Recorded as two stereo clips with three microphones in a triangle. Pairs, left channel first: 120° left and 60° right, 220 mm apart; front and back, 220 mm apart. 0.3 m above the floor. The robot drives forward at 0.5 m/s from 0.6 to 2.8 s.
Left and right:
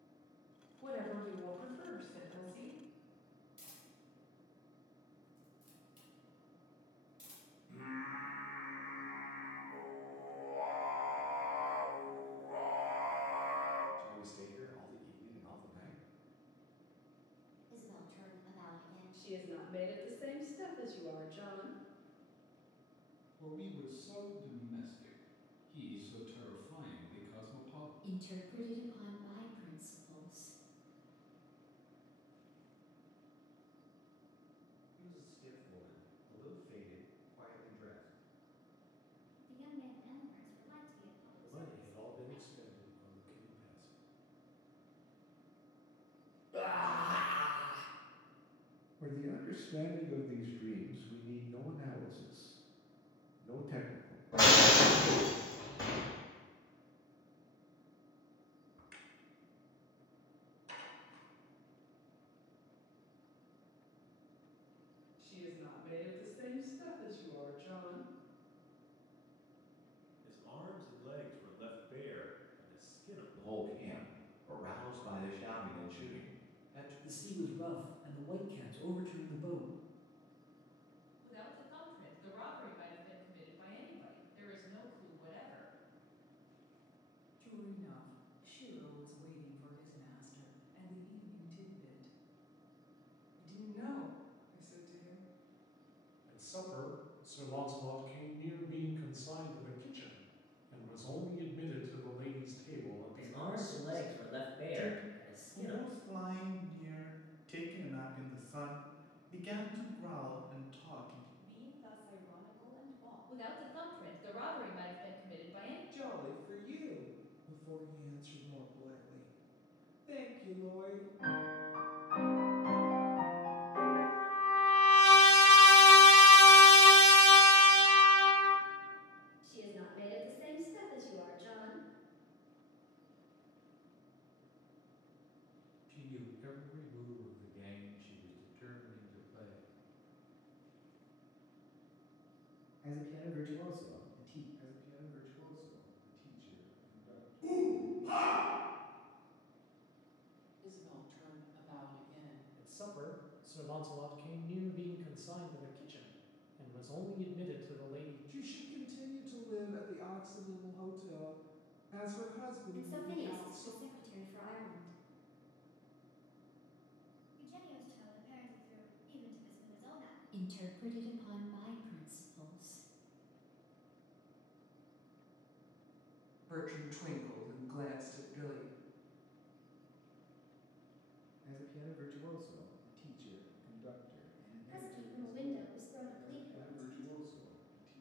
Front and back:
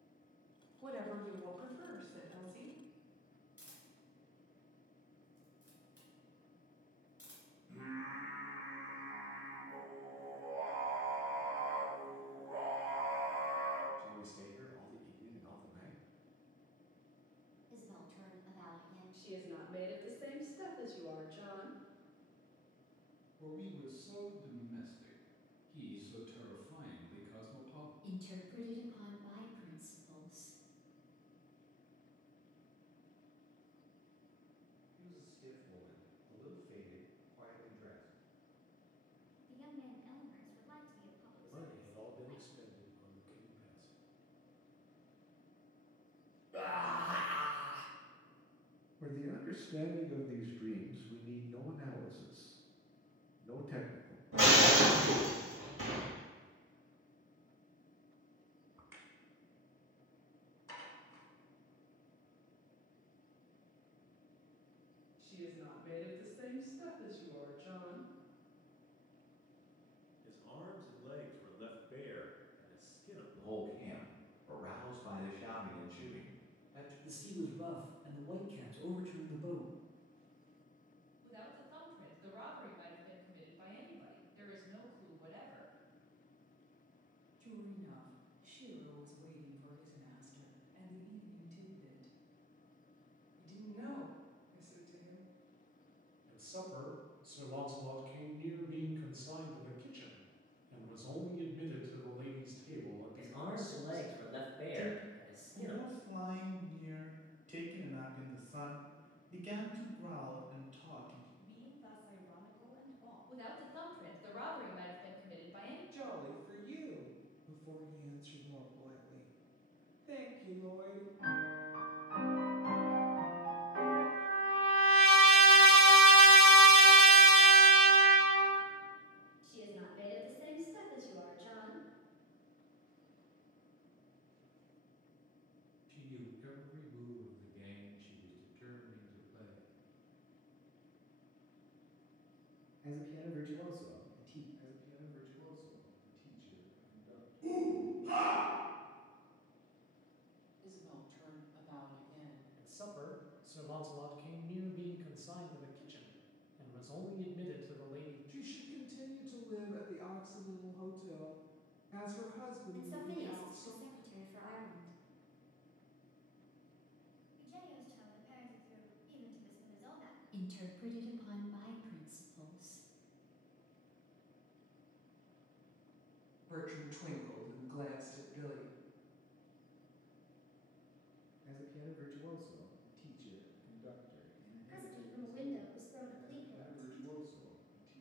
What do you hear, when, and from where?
0.8 s a woman speaking: 90° left, 0.9 m; by 2.8 s 160° left, 1.3 m
3.6 s a camera shutter: 105° right, 1.6 m
7.7 s singing: 110° left, 0.9 m
14.0 s a man speaking: 65° left, 1.0 m
17.7 s a woman speaking: 100° left, 1.4 m
19.1 s a woman speaking: 165° left, 1.2 m
23.4 s a man speaking: 80° left, 1.6 m
28.0 s a woman speaking: 155° left, 1.1 m
35.0 s a man speaking: 135° left, 1.5 m
39.4 s a woman speaking: 80° right, 1.0 m
41.4 s a man speaking: 65° left, 1.0 m
46.5 s a scream: 125° left, 0.9 m
49.0 s a man speaking: 75° left, 0.9 m
54.3 s breaking glass: 170° right, 1.5 m
58.8 s a crack: 100° right, 0.6 m
60.7 s dishes clattering: 60° right, 0.8 m
65.2 s a woman speaking: 110° left, 1.3 m
70.2 s a man speaking: 45° right, 0.9 m
73.3 s a man speaking: 135° left, 1.4 m
77.0 s a man speaking: 170° left, 1.2 m
81.2 s a woman speaking: 110° left, 1.8 m
87.4 s a woman speaking: 165° right, 1.0 m
93.4 s a woman speaking: 110° left, 1.8 m
96.3 s a man speaking: 175° right, 1.1 m
103.2 s a man speaking: 135° left, 1.7 m
104.7 s a man speaking: 150° right, 1.2 m
111.4 s a woman speaking: 90° left, 1.1 m
113.3 s a woman speaking: 150° left, 1.4 m
115.9 s a woman speaking: 115° right, 1.5 m
121.2 s a piano: 155° left, 1.8 m
123.8 s a trumpet: 165° right, 0.6 m
129.4 s a woman speaking: 125° left, 1.6 m
135.9 s a man speaking: 155° left, 1.8 m
142.8 s a man speaking: 170° right, 1.8 m
144.6 s a man speaking: 170° right, 1.9 m
147.4 s a shout: 170° left, 1.1 m
150.6 s a woman speaking: 135° right, 1.0 m
152.6 s a man speaking: 135° left, 0.9 m
158.3 s a woman speaking: 65° left, 0.9 m
162.7 s a woman speaking: 145° left, 1.0 m
167.4 s a woman speaking: 95° left, 1.2 m
170.3 s a woman speaking: 100° left, 0.9 m
176.5 s a woman speaking: 155° right, 1.7 m
181.4 s a man speaking: 40° left, 0.9 m
184.7 s a woman speaking: 110° left, 1.7 m
186.2 s a man speaking: 140° right, 1.4 m